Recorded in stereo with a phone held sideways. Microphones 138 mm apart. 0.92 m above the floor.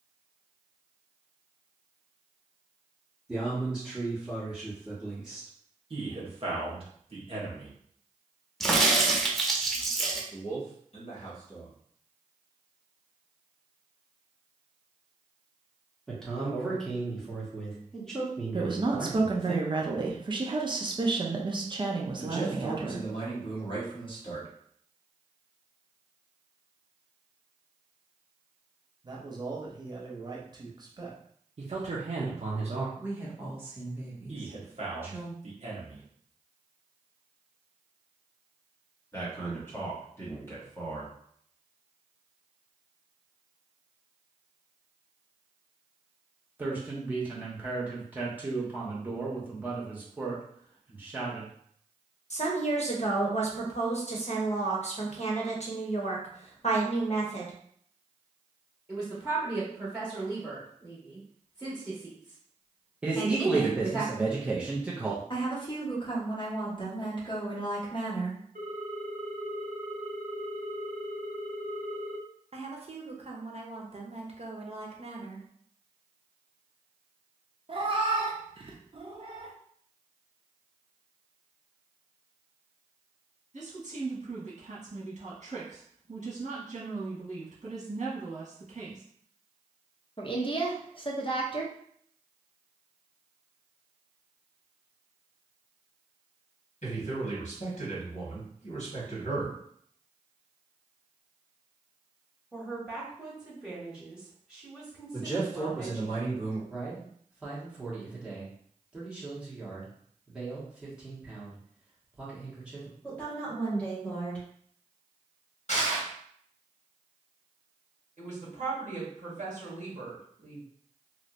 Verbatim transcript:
The almond tree flourisheth at least. He had found the enemy. The Wolf and the House Dog. But Tom overcame me forthwith and choked me. But it was not spoken very readily, for she had a suspicion that Miss Channing was But Jeff laughing Thorpe at was in her. the mining boom right from the start. That was all that he had a right to expect. He felt her hand upon his arm. We had all seen babies. He had found Joan. the enemy. That kind of talk didn't get far. Thurston beat an imperative tattoo upon the door with the butt of his quirt and shouted, Some years ago it was proposed to send logs from Canada to New York by a new method. It was the property of Professor Lieber, Levy, since deceased. It is and equally the business exactly. of education to call. I have a few who come when I want them and go in like manner. I have a few who come when I want them and go in like manner. This would seem to prove that cats may be taught tricks, which is not generally believed, but is nevertheless the case. From India, said the doctor. If he thoroughly respected any woman, he respected her. For her backwoods advantages, she was considered... But Jeff Thorpe was in the mining boom. Ride, five and forty if a day, thirty shillings a yard, veil, fifteen pound, pocket handkerchief... Wilt thou not one day, Lord? It was the property of Professor Lieber, Lieb...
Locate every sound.
3.3 s a man speaking: 5° right (ahead or behind), 1.9 m
5.9 s a man speaking: 40° right (ahead or behind), 1.3 m
8.6 s a crack: centre (ahead or behind), 0.6 m
10.3 s a man speaking: 50° left (ahead or behind), 1.5 m
16.1 s a man speaking: 5° left (ahead or behind), 1.2 m
18.5 s a woman speaking: 35° right (ahead or behind), 0.6 m
22.2 s a man speaking: 40° left (ahead or behind), 1.3 m
29.0 s a man speaking: 30° right (ahead or behind), 0.7 m
31.6 s a man speaking: 55° right (ahead or behind), 0.6 m
33.0 s a woman speaking: 15° right (ahead or behind), 1.1 m
34.3 s a man speaking: 50° right (ahead or behind), 1.3 m
39.1 s a man speaking: 20° left (ahead or behind), 1.5 m
46.6 s a man speaking: 15° right (ahead or behind), 0.8 m
52.3 s a woman speaking: 55° left (ahead or behind), 0.8 m
58.9 s a woman speaking: 10° right (ahead or behind), 0.9 m
63.0 s a man speaking: 10° right (ahead or behind), 0.6 m
65.3 s a woman speaking: 35° left (ahead or behind), 1.1 m
68.5 s a ringtone: 70° right (ahead or behind), 1.8 m
72.5 s a woman speaking: 50° right (ahead or behind), 0.7 m
77.7 s a cat meowing: 40° right (ahead or behind), 0.5 m
83.5 s a woman speaking: 60° right (ahead or behind), 1.5 m
90.2 s a woman speaking: 40° left (ahead or behind), 0.6 m
96.8 s a man speaking: 55° left (ahead or behind), 1.4 m
102.5 s a woman speaking: 5° right (ahead or behind), 0.9 m
105.1 s a man speaking: 30° right (ahead or behind), 1.8 m
106.7 s a man speaking: 5° right (ahead or behind), 1.4 m
113.0 s a woman speaking: 10° left (ahead or behind), 1.4 m
115.7 s crushing: 60° left (ahead or behind), 1.3 m
118.2 s a woman speaking: 60° right (ahead or behind), 1.6 m